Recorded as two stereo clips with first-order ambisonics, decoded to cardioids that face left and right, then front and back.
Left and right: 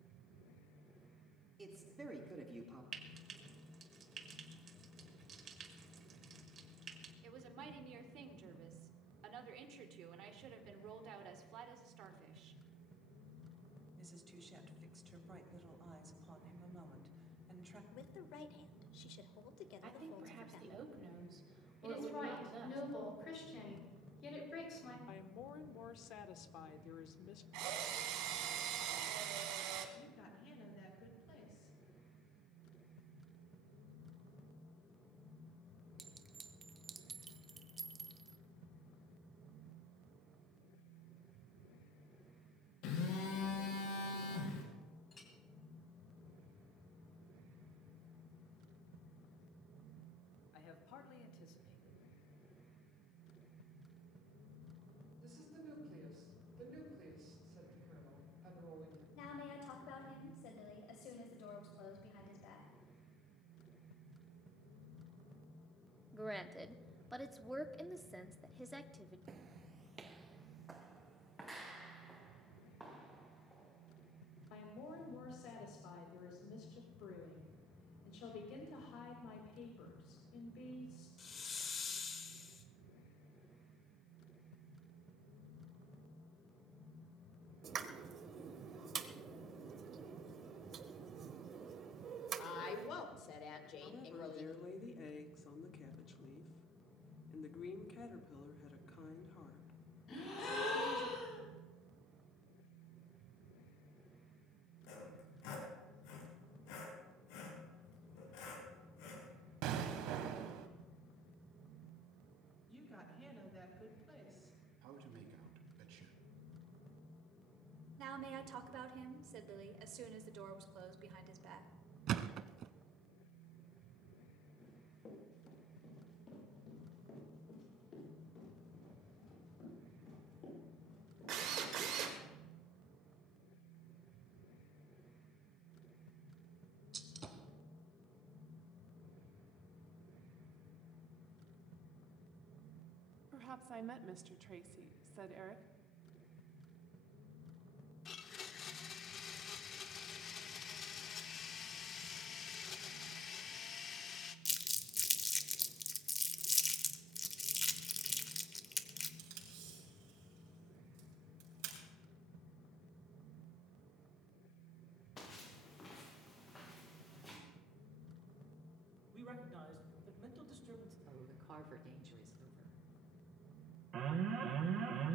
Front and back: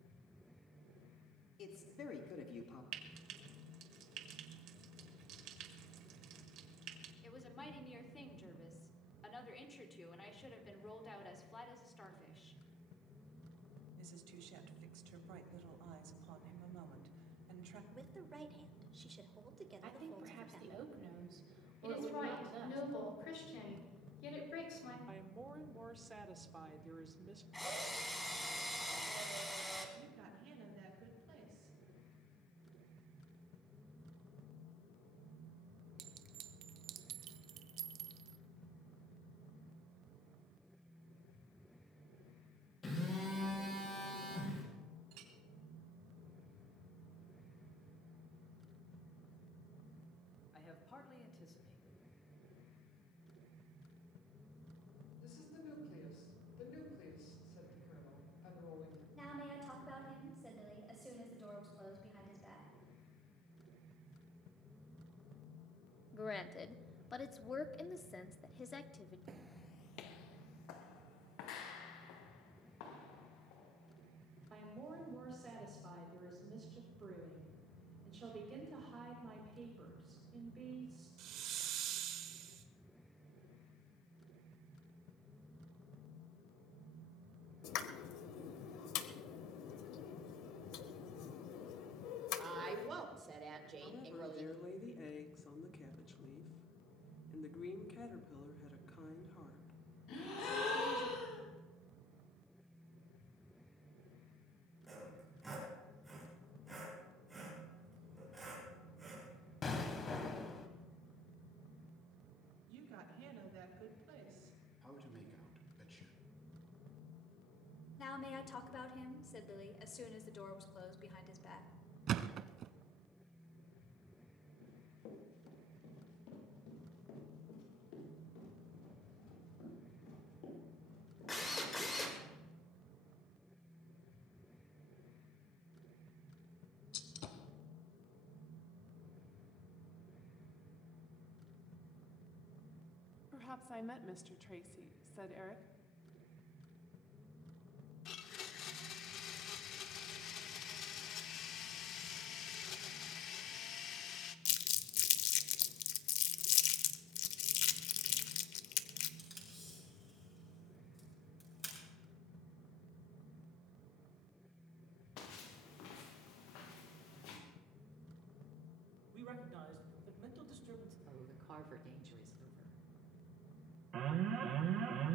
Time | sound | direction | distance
1.6 | a man speaking | 15° right | 1.4 m
2.9 | frying | 145° right | 1.6 m
7.2 | a woman speaking | 75° right | 1.9 m
14.0 | a woman speaking | 165° right | 2.5 m
17.9 | a woman speaking | 105° left | 1.4 m
19.8 | a woman speaking | 145° right | 2.5 m
21.8 | a woman speaking | 30° left | 6.5 m
25.1 | a woman speaking | 105° left | 1.1 m
27.5 | a drill | 85° right | 2 m
29.9 | a woman speaking | 135° left | 7.5 m
36.0 | a clink | 155° right | 0.7 m
42.8 | a phone buzzing | 70° left | 4.5 m
45.1 | a clink | 160° left | 3 m
50.5 | a man speaking | 70° left | 2.5 m
55.2 | a woman speaking | 25° right | 8.5 m
59.1 | a woman speaking | 90° left | 2.5 m
66.1 | a woman speaking | 5° right | 0.7 m
69.3 | footsteps | 140° right | 0.6 m
74.5 | a woman speaking | 115° left | 3 m
81.2 | a hiss | 150° left | 1.5 m
87.6 | a pop | 30° right | 0.8 m
92.4 | a woman speaking | 125° left | 2 m
93.8 | a woman speaking | 50° left | 1.4 m
100.1 | a gasp | 35° left | 5.5 m
104.9 | sawing | 95° left | 8.5 m
109.6 | an explosion | 65° right | 1.4 m
112.7 | a woman speaking | straight behind | 6 m
114.8 | a man speaking | 85° right | 4 m
118.0 | a woman speaking | 60° right | 1.7 m
122.1 | a thud | 135° right | 0.7 m
124.6 | running footsteps | 25° left | 5 m
131.3 | a drill | 75° right | 2.5 m
136.9 | a gunshot | 20° right | 1.0 m
143.3 | a woman speaking | 80° right | 0.8 m
148.1 | a blender | 35° left | 0.7 m
154.4 | crumpling | 10° left | 0.7 m
159.2 | tape being pulled | 80° right | 5.5 m
165.2 | footsteps | 25° left | 4 m
169.1 | a man speaking | 155° right | 2.5 m
171.1 | a woman speaking | 140° right | 1.2 m
173.9 | an alarm | 135° right | 1.4 m